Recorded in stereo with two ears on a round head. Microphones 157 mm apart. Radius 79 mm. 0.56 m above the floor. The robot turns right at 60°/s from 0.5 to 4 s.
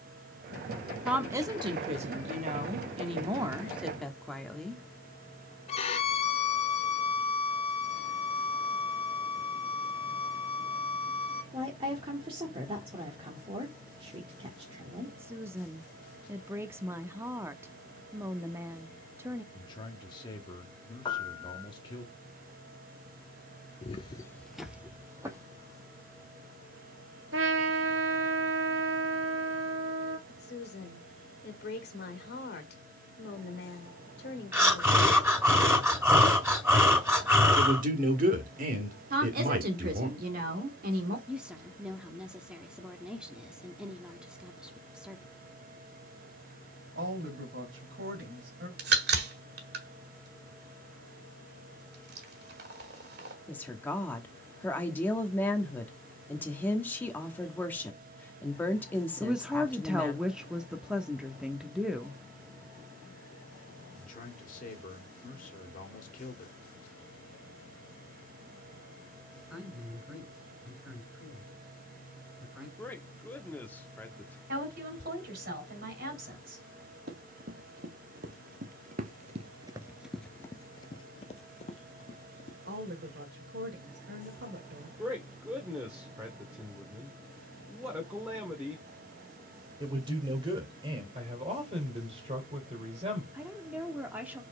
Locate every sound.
1.1 s a woman speaking: 175° right, 0.9 m; by 4.8 s 5° left, 0.9 m
5.7 s a violin: 35° left (ahead or behind), 1.6 m
11.5 s a woman speaking: 30° right (ahead or behind), 1.5 m
15.1 s a woman speaking: 15° right (ahead or behind), 0.6 m
19.5 s a man speaking: 25° left (ahead or behind), 1.0 m
21.1 s a piano: 25° left (ahead or behind), 0.6 m
23.8 s footsteps: 35° left (ahead or behind), 0.6 m; by 25.8 s 20° right (ahead or behind), 1.8 m
27.3 s a trumpet: 80° right, 1.8 m
30.3 s a woman speaking: 65° left (ahead or behind), 1.8 m
34.5 s breathing: 15° right (ahead or behind), 3 m
37.6 s a man speaking: 45° right (ahead or behind), 1.8 m
39.1 s a woman speaking: 55° right (ahead or behind), 1.7 m
41.3 s a woman speaking: 5° right (ahead or behind), 0.9 m
47.0 s a woman speaking: 70° right (ahead or behind), 2.5 m
48.8 s a crack: 60° right (ahead or behind), 1.8 m
53.5 s a woman speaking: 10° left (ahead or behind), 1.1 m
59.2 s a woman speaking: 5° right (ahead or behind), 0.6 m
63.9 s a man speaking: 50° left (ahead or behind), 1.9 m
69.3 s a man speaking: 5° right (ahead or behind), 3 m
72.8 s a man speaking: 10° left (ahead or behind), 0.8 m
74.5 s a woman speaking: 60° right (ahead or behind), 3.5 m
77.1 s running footsteps: 60° right (ahead or behind), 1.6 m; by 82.5 s 45° left (ahead or behind), 1.5 m
82.7 s a woman speaking: 65° right (ahead or behind), 1.6 m
85.0 s a man speaking: 10° right (ahead or behind), 1.3 m
89.8 s a man speaking: 25° right (ahead or behind), 1.9 m
91.2 s a man speaking: 30° right (ahead or behind), 2 m
93.3 s a woman speaking: 10° right (ahead or behind), 1.3 m